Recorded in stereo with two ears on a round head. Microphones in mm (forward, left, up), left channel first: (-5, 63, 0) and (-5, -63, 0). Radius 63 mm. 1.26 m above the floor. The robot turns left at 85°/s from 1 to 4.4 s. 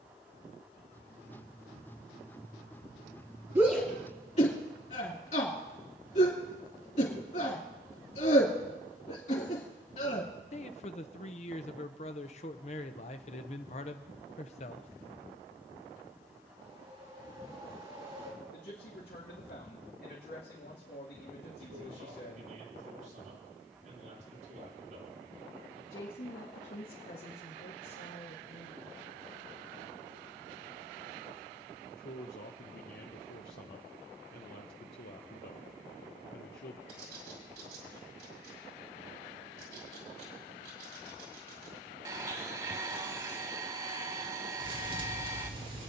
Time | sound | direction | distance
3.5 | a shout | 20° right (ahead or behind) | 2.5 m
10.5 | a man speaking | 50° left (ahead or behind) | 0.7 m
16.6 | a whoosh | 30° right (ahead or behind) | 6.5 m
18.5 | a man speaking | 70° left (ahead or behind) | 2.5 m
21.6 | a man speaking | 55° right (ahead or behind) | 7.5 m
25.9 | a woman speaking | 85° left | 2.0 m
32.0 | a man speaking | 75° left (ahead or behind) | 0.7 m
36.9 | a bird | 90° right | 6 m
42.0 | a blender | 25° right (ahead or behind) | 1.2 m
44.6 | a thud | 40° right (ahead or behind) | 4.5 m